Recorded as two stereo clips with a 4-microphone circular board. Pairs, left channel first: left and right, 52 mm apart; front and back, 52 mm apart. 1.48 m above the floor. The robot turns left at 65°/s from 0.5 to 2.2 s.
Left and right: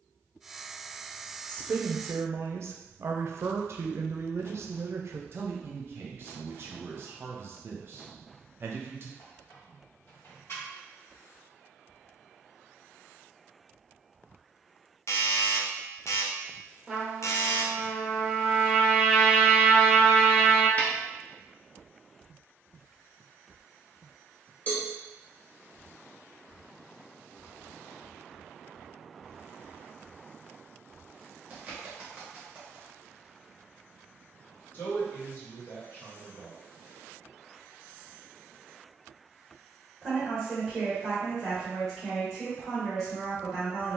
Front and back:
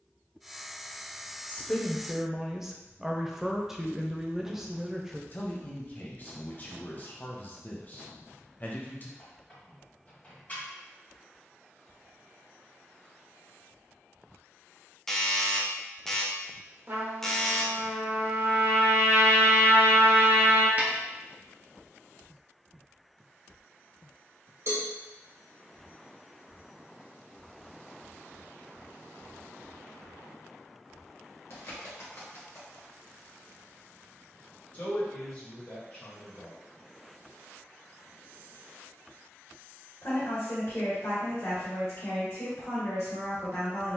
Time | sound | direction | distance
1.5 | a woman speaking | 55° right | 0.5 m
5.3 | a man speaking | 55° right | 0.7 m
9.2 | a squeak | 55° left | 1.5 m
15.1 | a doorbell | 80° left | 0.5 m
16.9 | a trumpet | 175° right | 0.9 m
20.8 | a snare drum | 135° left | 0.8 m
24.7 | a cowbell | 150° left | 0.9 m
31.5 | a bird | 25° right | 1.1 m
34.7 | a man speaking | 50° left | 1.5 m
40.0 | a woman speaking | straight ahead | 1.7 m